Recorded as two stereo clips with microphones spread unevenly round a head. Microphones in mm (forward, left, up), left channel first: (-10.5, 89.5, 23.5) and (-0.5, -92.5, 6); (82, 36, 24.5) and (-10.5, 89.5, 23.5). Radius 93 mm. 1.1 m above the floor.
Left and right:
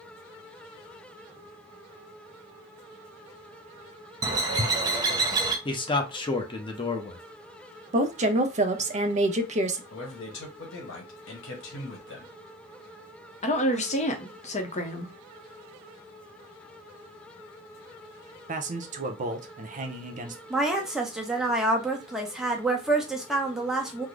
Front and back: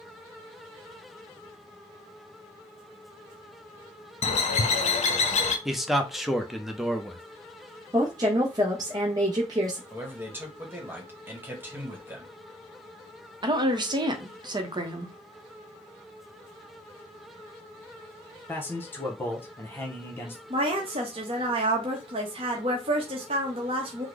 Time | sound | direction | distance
4.2 | a bird | 15° right | 0.6 m
5.7 | a man speaking | 70° left | 0.6 m
7.9 | a woman speaking | 140° right | 0.6 m
9.9 | a man speaking | 80° left | 1.4 m
13.4 | a woman speaking | 135° left | 0.8 m
18.5 | a man speaking | 100° right | 0.6 m
20.5 | a woman speaking | 170° right | 0.9 m